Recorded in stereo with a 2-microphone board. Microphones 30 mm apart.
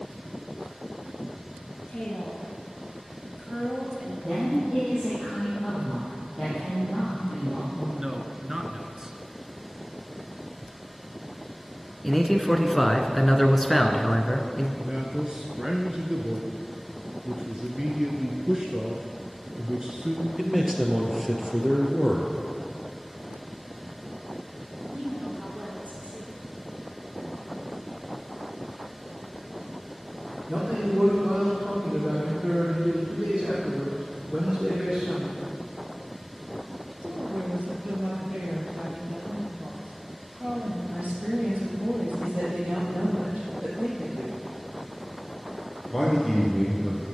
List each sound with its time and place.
1.9 s a woman speaking: 30° left (ahead or behind), 2 m; by 4.1 s 25° right (ahead or behind), 2.5 m
4.2 s a woman speaking: centre (ahead or behind), 4 m
7.8 s a man speaking: 20° right (ahead or behind), 1.1 m
12.0 s a man speaking: 10° left (ahead or behind), 1.1 m
14.8 s a man speaking: 25° right (ahead or behind), 1.2 m
20.4 s a man speaking: 10° right (ahead or behind), 1.9 m
24.9 s a woman speaking: 55° right (ahead or behind), 5.5 m
30.5 s a man speaking: 30° right (ahead or behind), 4.5 m
37.0 s a woman speaking: 60° right (ahead or behind), 3 m
40.9 s a woman speaking: 55° right (ahead or behind), 4 m
45.9 s a man speaking: 5° right (ahead or behind), 2.5 m